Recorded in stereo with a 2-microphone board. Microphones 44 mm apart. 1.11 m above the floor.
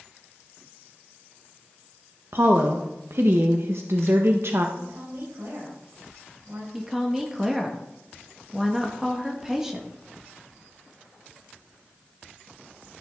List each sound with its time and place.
2.3 s a woman speaking: 65° right (ahead or behind), 1.1 m
4.8 s a woman speaking: 70° right (ahead or behind), 6 m
6.7 s a woman speaking: 10° right (ahead or behind), 1.6 m